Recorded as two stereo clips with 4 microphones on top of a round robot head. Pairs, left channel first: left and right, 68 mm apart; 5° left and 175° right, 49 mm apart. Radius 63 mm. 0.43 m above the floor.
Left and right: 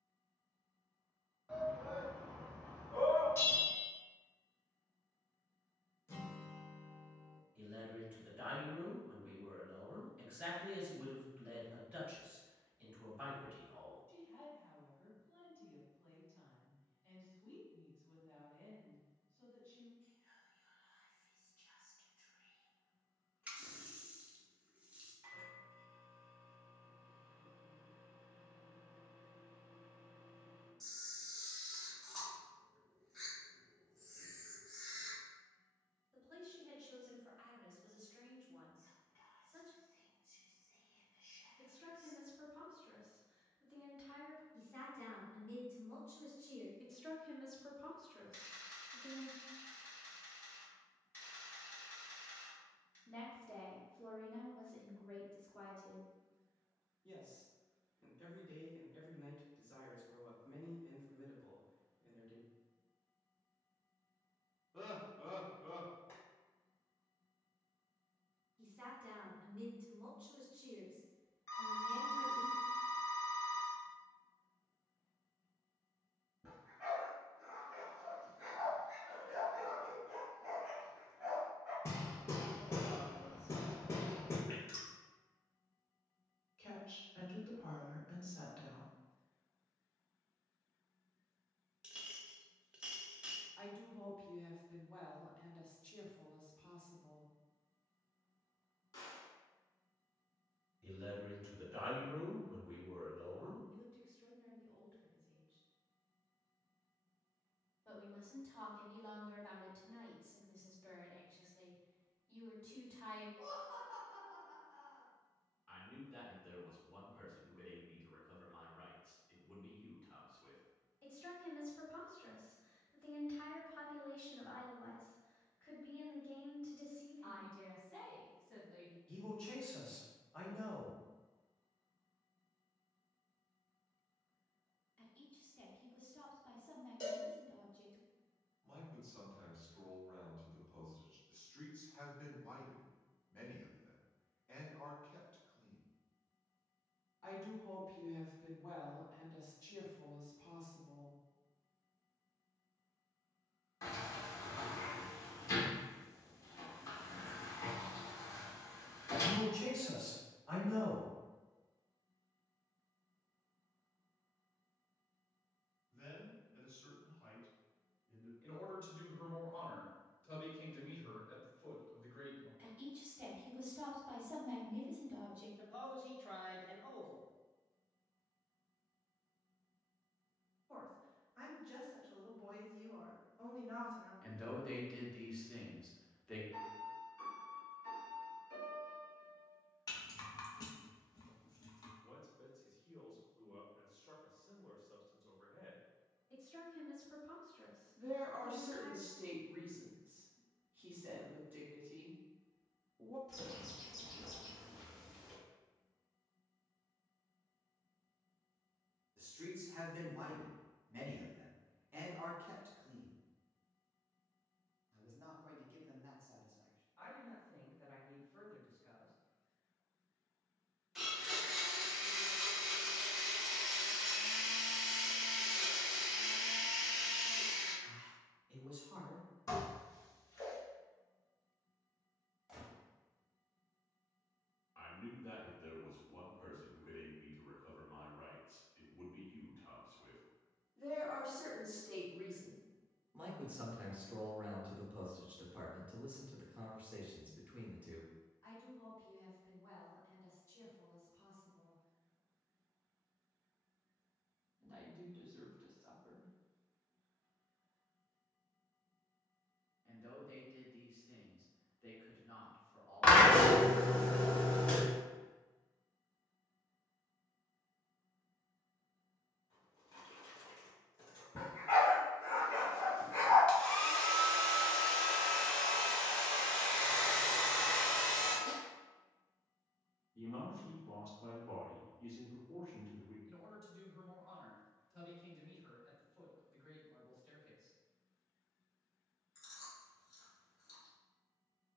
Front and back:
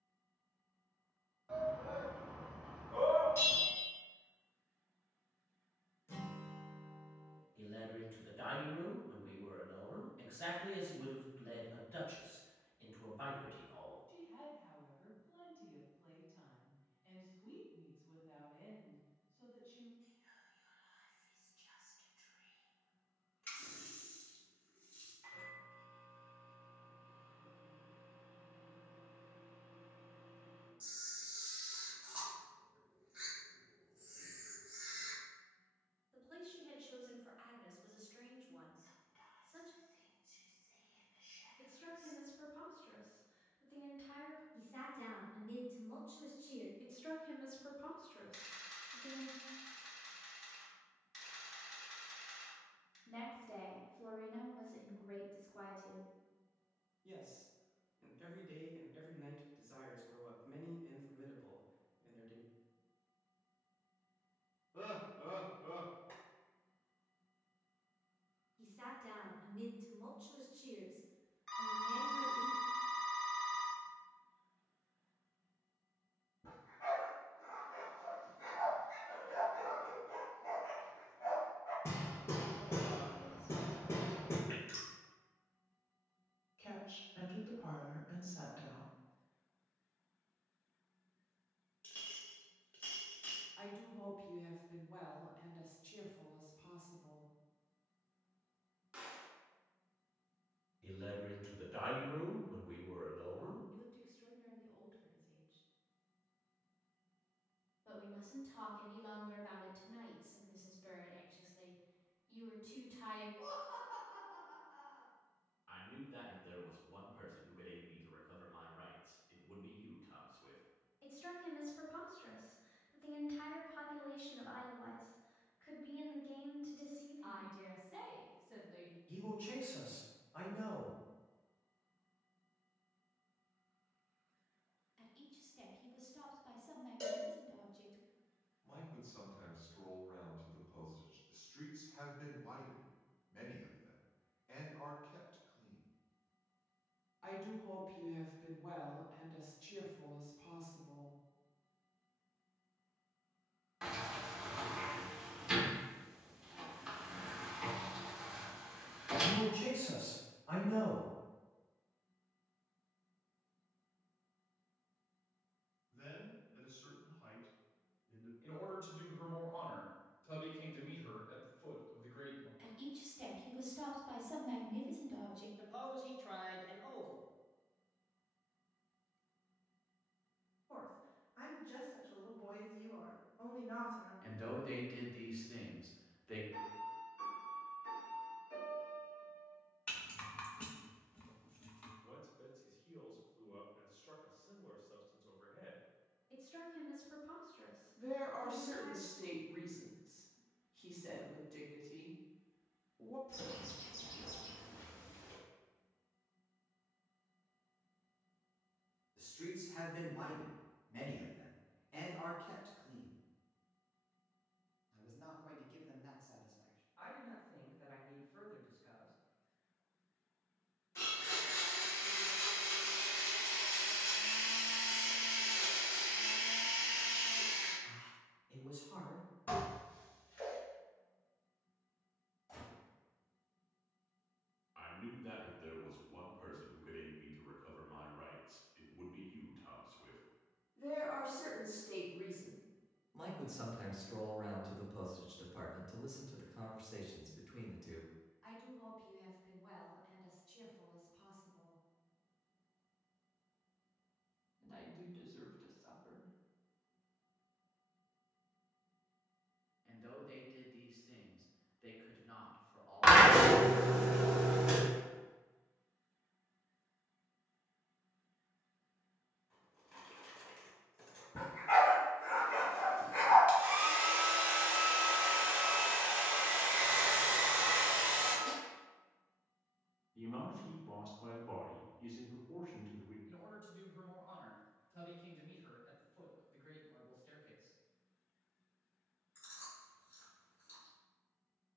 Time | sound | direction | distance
1.5 | a shout | 140° right | 1.0 m
3.4 | a bell | 35° left | 1.8 m
6.1 | a guitar | 40° left | 0.7 m
7.5 | a man speaking | 25° right | 1.9 m
14.1 | a woman speaking | 45° left | 1.8 m
20.0 | whispering | 100° left | 1.1 m
23.5 | a running tap | 30° right | 0.5 m
25.2 | a microwave | 130° right | 0.9 m
30.8 | a camera shutter | 165° left | 1.2 m
36.1 | a woman speaking | 115° right | 1.3 m
38.8 | whispering | 65° left | 1.2 m
41.6 | a woman speaking | 15° right | 2.0 m
44.5 | a woman speaking | 35° left | 1.9 m
46.8 | a woman speaking | 10° left | 0.8 m
48.3 | a camera shutter | 90° left | 1.5 m
53.1 | a woman speaking | 35° left | 1.1 m
57.0 | a man speaking | 125° left | 1.6 m
64.7 | laughter | 5° left | 0.9 m
66.1 | boiling | 40° left | 1.3 m
68.6 | a woman speaking | 135° right | 1.3 m
71.5 | a phone ringing | 85° left | 0.6 m
76.4 | a dog barking | 10° right | 1.4 m
81.8 | hammering | 40° left | 0.5 m
84.5 | dripping | 35° left | 1.3 m
86.6 | a woman speaking | 20° left | 1.4 m
91.8 | a clink | 20° right | 0.5 m
93.6 | a woman speaking | 35° left | 0.8 m
98.9 | a gunshot | 120° left | 1.0 m
100.8 | a man speaking | 95° right | 1.3 m
103.7 | a woman speaking | 30° left | 1.7 m
107.8 | a woman speaking | 35° left | 1.8 m
113.4 | laughter | 15° right | 1.9 m
115.7 | a man speaking | 25° left | 1.6 m
121.0 | a woman speaking | 30° left | 1.7 m
127.2 | a woman speaking | 140° left | 1.2 m
129.1 | a man speaking | 20° left | 1.1 m
135.0 | a woman speaking | 75° left | 0.8 m
137.0 | a cowbell | 80° left | 0.9 m
138.6 | a man speaking | 10° right | 1.8 m
141.3 | a man speaking | 45° left | 1.1 m
147.2 | a woman speaking | 85° left | 1.5 m
153.8 | a sliding door | 110° left | 0.6 m
159.2 | a man speaking | 15° left | 1.8 m
165.9 | a man speaking | 25° left | 1.9 m
168.4 | a man speaking | 25° left | 1.6 m
172.6 | a woman speaking | 120° right | 1.1 m
175.6 | a man speaking | 85° left | 0.7 m
180.7 | a woman speaking | 10° right | 1.7 m
184.2 | a man speaking | 35° left | 0.8 m
186.5 | a piano | 45° left | 1.4 m
189.9 | a rattle | 70° left | 0.5 m
192.0 | a man speaking | 5° right | 1.2 m
196.3 | a woman speaking | 70° left | 0.9 m
198.0 | a woman speaking | 70° right | 1.0 m
203.3 | a bird | 5° right | 1.2 m
209.2 | a man speaking | 45° right | 1.1 m
214.9 | a man speaking | 65° right | 1.0 m
217.0 | a man speaking | 40° left | 1.6 m
220.9 | a blender | 5° right | 0.9 m
227.8 | a man speaking | 25° right | 1.2 m
229.5 | dishes clattering | 55° left | 1.3 m
232.5 | a gunshot | 10° right | 0.9 m
234.8 | a man speaking | 95° left | 1.2 m
240.8 | a woman speaking | 10° left | 1.5 m
243.1 | a man speaking | 105° right | 0.8 m
248.4 | a woman speaking | 80° left | 1.6 m
254.6 | a woman speaking | 80° right | 0.9 m
259.9 | a man speaking | 75° left | 1.0 m
263.0 | a drill | 130° left | 0.8 m
269.5 | a drawer | 80° left | 1.2 m
271.4 | a dog barking | 35° left | 1.7 m
273.5 | a hair dryer | 150° left | 0.6 m
278.5 | a snare drum | 95° left | 0.5 m
280.1 | a man speaking | 80° left | 1.0 m
283.2 | a man speaking | straight ahead | 1.8 m
289.4 | chewing | 50° left | 1.1 m